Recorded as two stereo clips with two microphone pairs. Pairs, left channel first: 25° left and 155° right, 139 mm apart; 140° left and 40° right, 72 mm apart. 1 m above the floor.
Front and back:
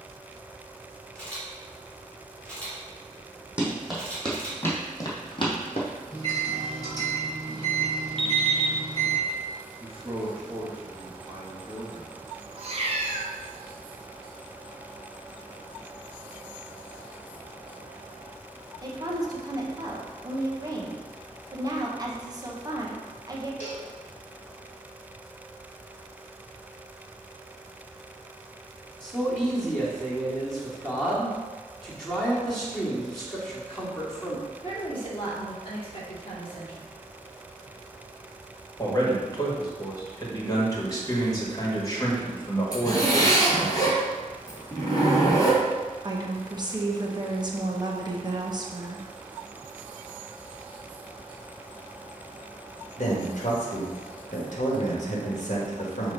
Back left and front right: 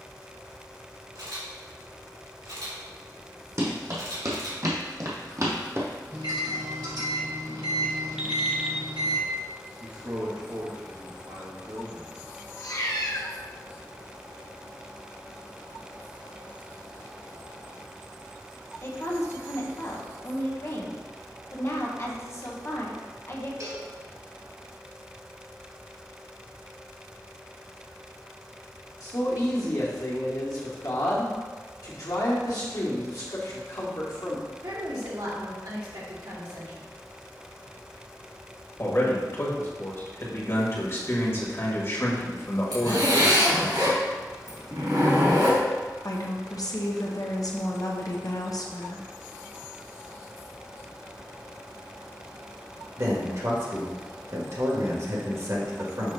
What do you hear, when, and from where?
1.1 s a camera shutter: 55° right, 2.5 m
3.6 s running footsteps: 75° right, 2.0 m; by 5.9 s straight ahead, 1.7 m
6.1 s a microwave: 40° right, 1.9 m
8.2 s an alarm clock: 120° right, 0.9 m
9.8 s a man speaking: 75° right, 1.2 m
12.6 s a cat meowing: 165° left, 0.8 m
18.8 s a woman speaking: 155° left, 1.0 m
23.6 s a cowbell: 5° right, 1.3 m
29.0 s a man speaking: 105° left, 1.7 m
34.6 s a woman speaking: 25° right, 2 m
38.8 s a man speaking: 90° left, 1.5 m
42.7 s a zipper: 40° right, 2.5 m
46.0 s a woman speaking: 150° left, 0.9 m
53.0 s a man speaking: straight ahead, 1.6 m